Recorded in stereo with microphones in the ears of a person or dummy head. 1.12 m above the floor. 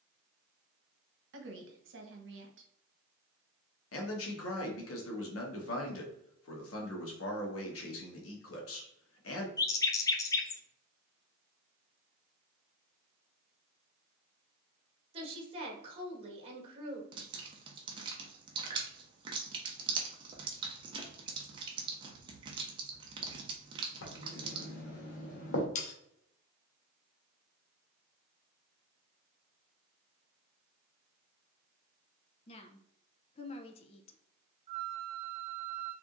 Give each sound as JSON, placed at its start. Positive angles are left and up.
{"t": 1.3, "sound": "a woman speaking", "side_deg": -60, "distance_m": 1.1}
{"t": 3.9, "sound": "a man speaking", "side_deg": 75, "distance_m": 1.3}
{"t": 9.6, "sound": "a bird", "side_deg": 15, "distance_m": 0.7}
{"t": 15.1, "sound": "a woman speaking", "side_deg": -40, "distance_m": 1.5}
{"t": 17.1, "sound": "dripping", "side_deg": -25, "distance_m": 0.7}
{"t": 24.0, "sound": "writing", "side_deg": 70, "distance_m": 1.2}
{"t": 25.8, "sound": "sawing", "side_deg": 40, "distance_m": 1.1}
{"t": 32.5, "sound": "a woman speaking", "side_deg": 30, "distance_m": 0.5}
{"t": 34.7, "sound": "a flute", "side_deg": -25, "distance_m": 1.2}